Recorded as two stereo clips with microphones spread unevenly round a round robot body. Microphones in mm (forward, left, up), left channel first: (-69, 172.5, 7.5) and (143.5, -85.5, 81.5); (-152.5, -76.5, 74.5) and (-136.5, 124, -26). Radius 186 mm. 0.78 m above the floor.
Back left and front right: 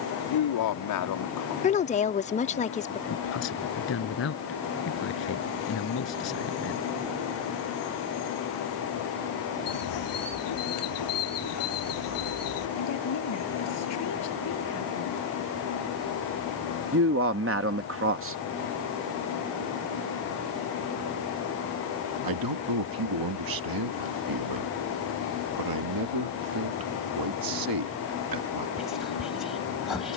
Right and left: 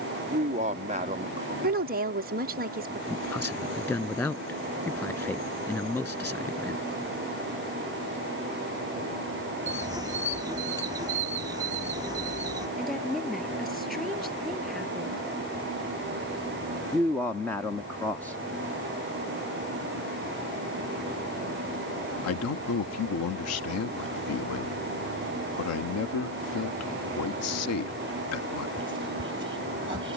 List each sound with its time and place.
0.3 s a man speaking: 120° left
1.6 s a woman speaking: 65° left
3.1 s a man speaking: 175° right
9.7 s a squeak: 160° left
12.8 s a woman speaking: 175° left
16.9 s a man speaking: 5° left
22.2 s a man speaking: 75° right
28.8 s whispering: 45° left